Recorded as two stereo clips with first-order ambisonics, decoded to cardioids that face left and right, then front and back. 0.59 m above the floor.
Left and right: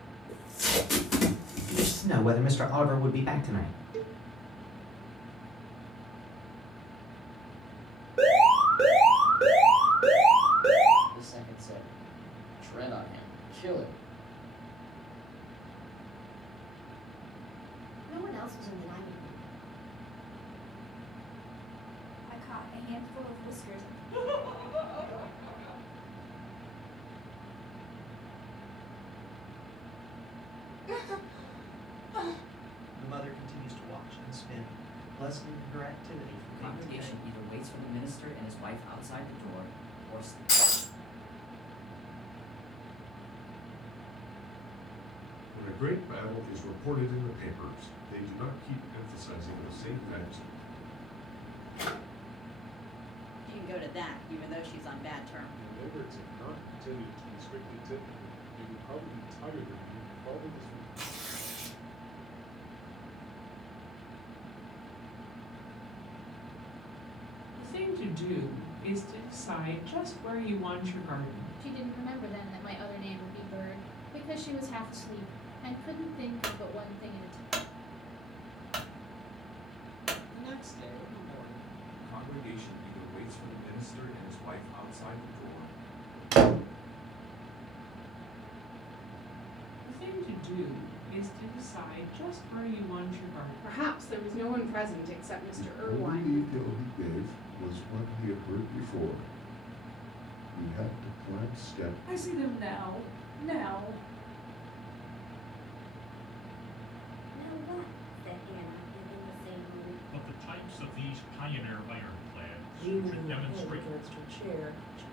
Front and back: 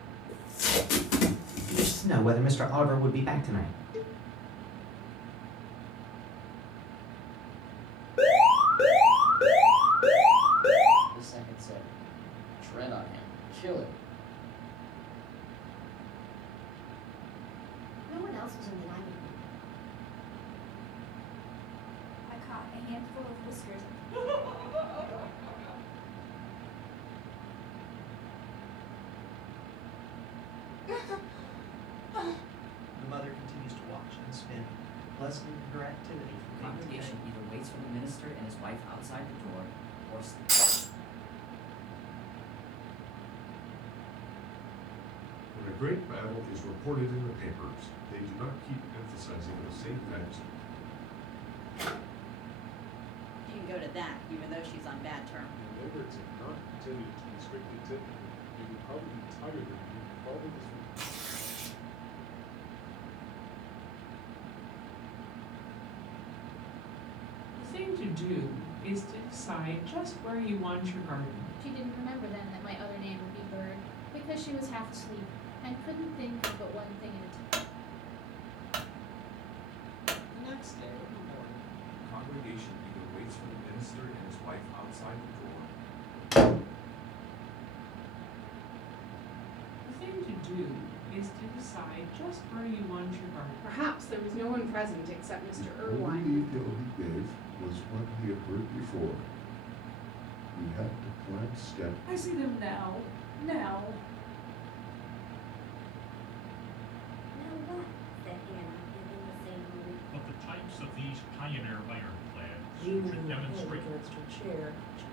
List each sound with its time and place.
0.3 s tape being pulled: 20° left, 0.7 m
1.7 s a man speaking: 110° left, 1.7 m
3.9 s a cowbell: 50° right, 0.6 m
8.2 s an alarm: 10° right, 0.9 m
11.1 s a man speaking: 175° right, 1.2 m
18.1 s a woman speaking: 175° right, 1.2 m
22.3 s a woman speaking: 30° left, 1.0 m
24.1 s laughter: 130° left, 1.3 m
30.9 s a gasp: 20° left, 1.3 m
33.0 s a man speaking: 175° left, 1.6 m
36.5 s a man speaking: 70° left, 1.4 m
40.5 s breaking glass: 125° left, 1.8 m
45.5 s a man speaking: 125° left, 2.5 m
49.5 s a drawer: 105° left, 1.8 m
53.5 s a woman speaking: 140° left, 0.6 m
55.6 s a man speaking: 5° left, 1.0 m
61.0 s tearing paper: 165° right, 0.9 m
67.6 s a woman speaking: 80° left, 1.7 m
71.6 s a woman speaking: 50° left, 0.9 m
76.4 s a clunk: 170° right, 0.9 m
80.3 s a man speaking: 45° right, 1.0 m
82.0 s a man speaking: 55° left, 1.1 m
86.3 s a door slam: 75° right, 0.6 m
89.8 s a woman speaking: 140° left, 2.0 m
93.6 s a woman speaking: 135° left, 0.9 m
95.6 s a man speaking: 115° left, 1.0 m
102.1 s a woman speaking: 160° right, 1.2 m
107.3 s a woman speaking: 85° left, 1.5 m
110.1 s a man speaking: 50° left, 2.5 m
112.8 s a woman speaking: 155° right, 0.8 m